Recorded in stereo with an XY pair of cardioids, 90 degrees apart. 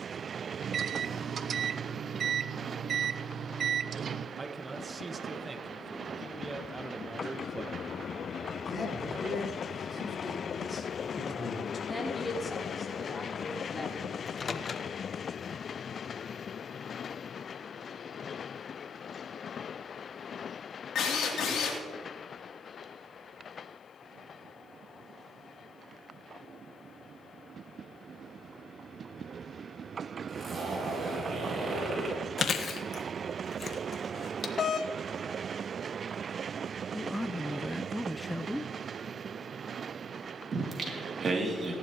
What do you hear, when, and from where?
0.6 s a microwave: 60° right, 0.5 m
4.4 s a man speaking: 30° right, 1.2 m
8.7 s a man speaking: 30° left, 4.5 m
11.9 s a woman speaking: 15° left, 3.5 m
14.2 s a microwave: 40° left, 0.8 m
20.9 s a drill: 70° left, 3 m
30.3 s a zipper: 45° right, 5.5 m
32.4 s chewing: 50° left, 1.3 m
34.6 s a doorbell: 55° left, 1.3 m
36.9 s a man speaking: 5° left, 0.6 m
40.5 s singing: 45° right, 3 m